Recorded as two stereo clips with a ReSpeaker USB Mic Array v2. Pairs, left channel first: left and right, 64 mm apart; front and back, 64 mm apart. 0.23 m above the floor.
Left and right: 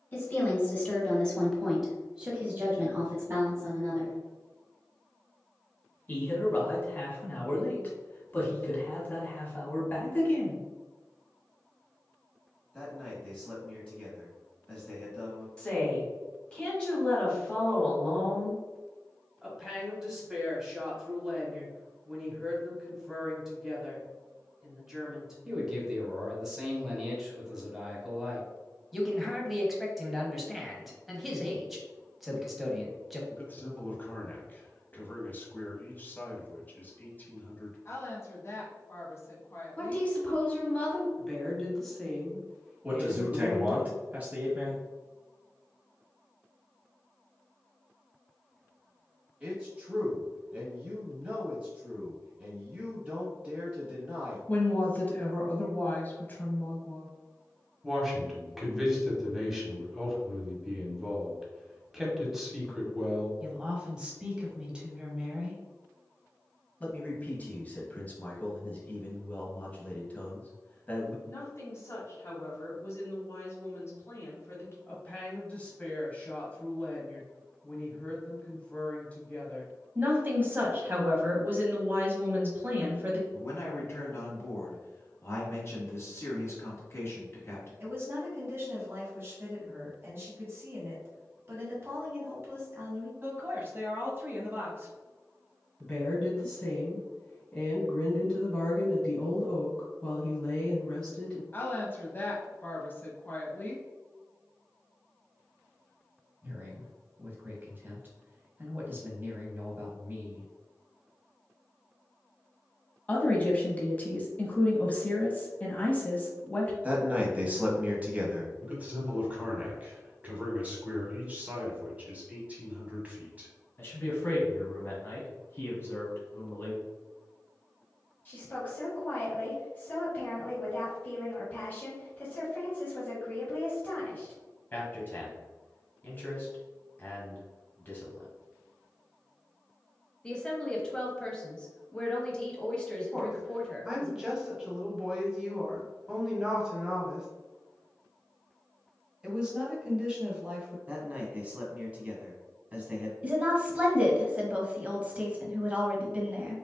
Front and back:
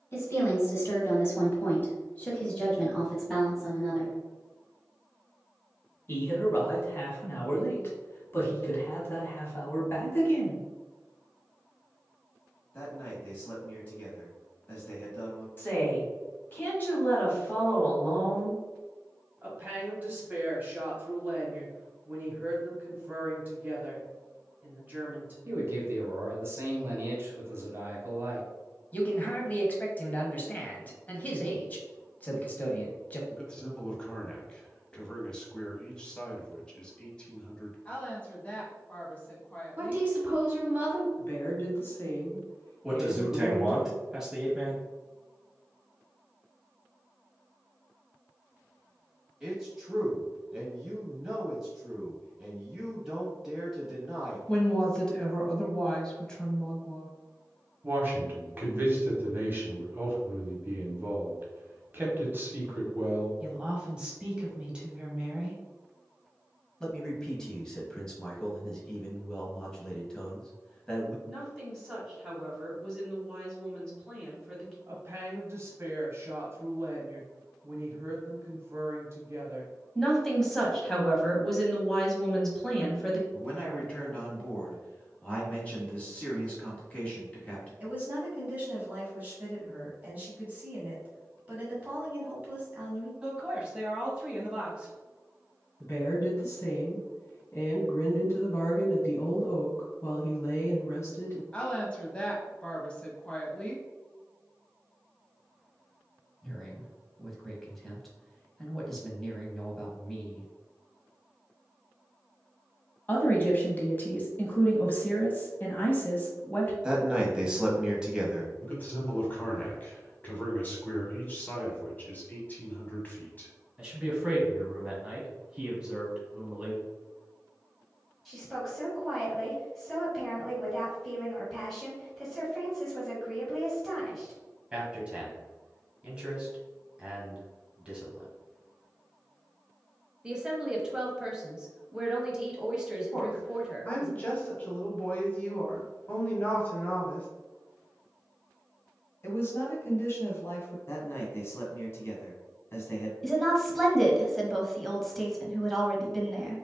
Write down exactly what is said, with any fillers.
His feelings, disturbed on this one point, shook his judgment off its balance on another. He had arrived half an hour late, but he could have that half hour back again. That night they slept near together, as they had done with... Say, can't you let a fellow alone? A pang of despair shot through Lanyard when he heard them conferring together in the German tongue. He would give the Aurora the same lineage with the zodiacal light. You can hardly expect him to understand, at his age, said the custodian. Look at the Temple of Karnak, covering a square each side of which is eighteen hundred... I'll answer that, Barbara said quietly. What do you suppose your mother... Bear did the same. What does Wu-Tang want? Asked the ape man. It's true, and you know it's true, and you don't dare to deny it. When was it ever otherwise? Returned Magua. Washington, convinced that the nation would ultimately be involved, kept its secret well. You'll often speak of me to her, Mary. Let me repeat to you, said Prince Michael in his even, well-modulated tones, that we... Nothing such, however, was in the wise woman's plan for the... A pang of despair shot through Lanyard when he heard them conferring together. Nothing such, however, was in the wise woman's plan for the... When I returned on board, I mentioned this serious complication to Captain... It was not a condition of life which fitted her, and she could see in it, but an appalling and hopeless ennui. Of course, they are all three in the box. The bear did the same, and grinned into the bargain at the old oak while he lay and rested. I'll answer that, Barbara said quietly. Nearing, with great contempt. And what does the Nearing know about me? Other Egyptian deities, including Osiris and Isis, wept. That night they slept near together. Look at the Temple of Karnak, covering a square each side of which is eighteen hundred feet. I should be afraid in your room at night, he observed gloomily. She spoke so quietly, so apparently without feeling or passion, that Sir Francis was agreeably astonished. Chapter ten. Interest and Discipline. The assembly of twelve persons, were it only to eat oysters and drink porter... I'm just such a little boy as you are, only not a novice. It was not a condition of life... That night they slept near together, as they had... Is it not splendid? Said both the old statesmen who had already been there.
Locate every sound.
0.1 s a woman speaking: 40° left, 1.8 m; by 4.2 s 100° right, 1.7 m
6.1 s a man speaking: 40° left, 1.6 m
12.7 s a man speaking: 35° left, 1.4 m
15.6 s a woman speaking: 30° left, 1.8 m
19.4 s a woman speaking: 165° right, 1.7 m
25.4 s a man speaking: 165° right, 1.4 m
28.9 s a man speaking: 5° right, 1.0 m
33.3 s a man speaking: 65° left, 1.1 m
37.9 s a woman speaking: 65° left, 1.7 m
39.8 s a woman speaking: 140° left, 1.0 m
41.2 s a woman speaking: 5° left, 1.3 m
42.8 s a man speaking: 105° right, 1.4 m
49.4 s a man speaking: 115° right, 1.4 m
54.5 s a woman speaking: 65° left, 1.1 m
57.8 s a man speaking: 170° right, 1.2 m
63.4 s a woman speaking: 140° right, 1.2 m
66.8 s a man speaking: 70° left, 1.1 m
71.2 s a woman speaking: 85° left, 1.6 m
74.9 s a woman speaking: 150° left, 1.3 m
80.0 s a woman speaking: 80° right, 1.3 m
83.3 s a man speaking: 65° left, 1.9 m
87.8 s a woman speaking: 125° right, 1.8 m
93.2 s a man speaking: 115° right, 1.5 m
95.8 s a woman speaking: 15° left, 1.8 m
101.5 s a woman speaking: 65° left, 1.1 m
106.4 s a man speaking: 85° right, 1.3 m
113.1 s a woman speaking: 40° left, 1.2 m
116.8 s a man speaking: 120° right, 1.0 m
118.6 s a man speaking: 40° right, 1.4 m
123.8 s a man speaking: 115° left, 1.7 m
128.2 s a woman speaking: 90° left, 1.3 m
134.7 s a man speaking: 120° left, 1.7 m
140.2 s a woman speaking: 135° left, 0.9 m
143.1 s a woman speaking: 20° right, 1.3 m
149.2 s a woman speaking: 20° right, 1.4 m
150.9 s a man speaking: 30° right, 1.4 m
153.2 s a woman speaking: 85° right, 1.0 m